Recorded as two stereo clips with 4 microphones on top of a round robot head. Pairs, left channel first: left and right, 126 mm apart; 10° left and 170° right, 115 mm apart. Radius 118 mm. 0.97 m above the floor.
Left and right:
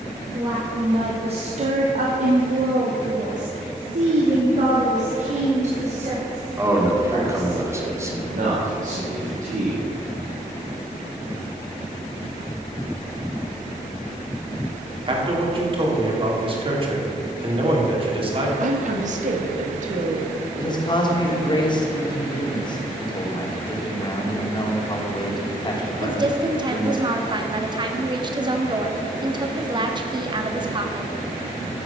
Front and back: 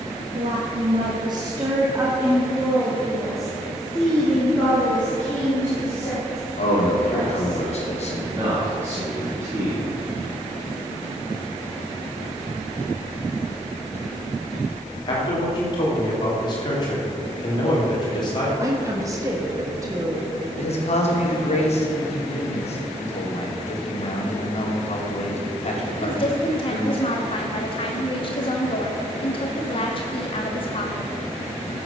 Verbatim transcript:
Laughing like the stirred up in whirlpools, thieving gulls came to the surface. Oh no, your comforts us enough with simple fatigue. After what you told me about Miss Gertrude, and knowing that you dislike her, I made a mistake too. It has caused me to graze through inconvenience until like fifteen around and know how to wait to catch a button. His distant intent was modified by the time he reached his own door and took his latchkey out of his pocket.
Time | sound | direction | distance
0.3 | a woman speaking | 150° right | 1.3 m
6.6 | a man speaking | 20° right | 2.5 m
8.1 | a man speaking | 100° right | 2.5 m
15.1 | a man speaking | 45° right | 3 m
18.6 | a woman speaking | 105° right | 1.9 m
20.6 | a man speaking | 35° left | 2.5 m
26.0 | a woman speaking | 35° right | 1.6 m